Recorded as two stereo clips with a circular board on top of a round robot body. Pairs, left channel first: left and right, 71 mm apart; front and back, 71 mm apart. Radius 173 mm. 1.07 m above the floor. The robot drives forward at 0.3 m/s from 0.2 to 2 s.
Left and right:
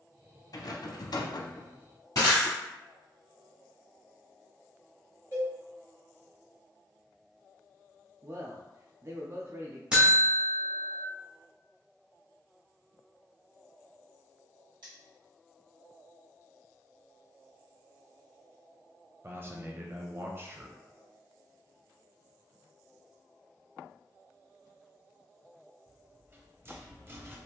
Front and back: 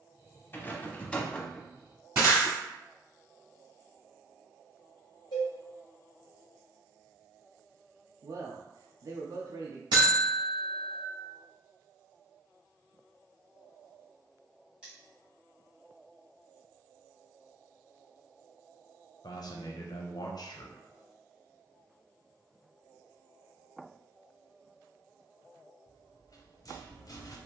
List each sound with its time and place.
0.5 s a rattle: 60° left, 0.8 m; by 1.7 s 90° left, 0.7 m
2.1 s breaking glass: 135° left, 1.5 m
5.3 s a cowbell: 25° right, 0.6 m
8.2 s a man speaking: 145° right, 0.5 m
9.9 s a buzzer: 170° right, 0.6 m
14.8 s cutlery clinking: 105° right, 1.8 m
19.2 s a man speaking: 30° right, 0.6 m
25.9 s a rattle: 35° right, 0.7 m